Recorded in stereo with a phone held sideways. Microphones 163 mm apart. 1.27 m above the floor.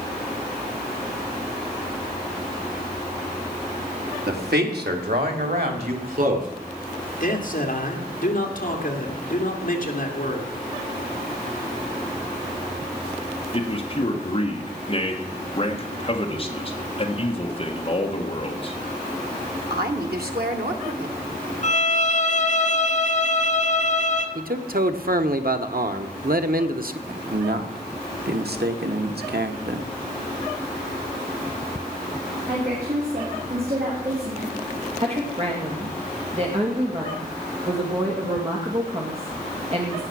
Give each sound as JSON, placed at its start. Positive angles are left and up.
{"t": 4.3, "sound": "a man speaking", "side_deg": -80, "distance_m": 2.0}
{"t": 7.2, "sound": "a man speaking", "side_deg": 55, "distance_m": 2.5}
{"t": 13.5, "sound": "a man speaking", "side_deg": 35, "distance_m": 1.4}
{"t": 19.7, "sound": "a woman speaking", "side_deg": -70, "distance_m": 1.6}
{"t": 21.6, "sound": "a violin", "side_deg": 45, "distance_m": 1.4}
{"t": 24.4, "sound": "a man speaking", "side_deg": -65, "distance_m": 0.9}
{"t": 27.1, "sound": "a man speaking", "side_deg": -80, "distance_m": 1.2}
{"t": 32.5, "sound": "a woman speaking", "side_deg": -65, "distance_m": 3.5}
{"t": 35.0, "sound": "a woman speaking", "side_deg": -40, "distance_m": 1.9}